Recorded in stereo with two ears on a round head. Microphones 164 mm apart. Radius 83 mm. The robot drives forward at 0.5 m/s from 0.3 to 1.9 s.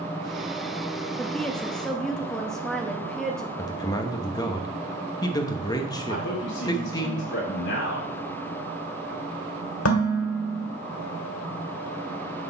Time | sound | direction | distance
1.2 | a woman speaking | 5° left (ahead or behind) | 0.6 m
3.6 | a man speaking | 20° left (ahead or behind) | 1.1 m
6.1 | a man speaking | 65° left (ahead or behind) | 2 m
9.8 | dishes clattering | 90° left | 1.7 m